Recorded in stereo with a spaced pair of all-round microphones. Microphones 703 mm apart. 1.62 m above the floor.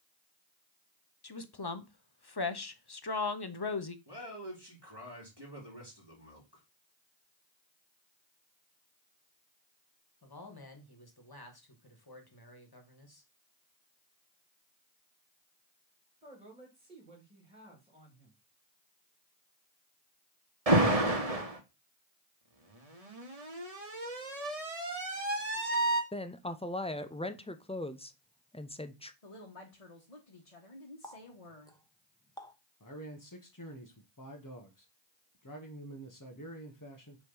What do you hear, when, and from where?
1.2 s a woman speaking: 35° left (ahead or behind), 0.8 m
4.0 s a man speaking: 35° right (ahead or behind), 3.5 m
10.2 s a man speaking: 30° left (ahead or behind), 1.4 m
16.2 s a man speaking: 10° right (ahead or behind), 3 m
20.7 s an alarm: 55° right (ahead or behind), 1.5 m
26.1 s a woman speaking: 10° left (ahead or behind), 0.5 m
29.2 s a woman speaking: 55° left (ahead or behind), 1.4 m
31.0 s a running tap: 5° left (ahead or behind), 0.8 m
32.8 s a man speaking: 25° left (ahead or behind), 1.1 m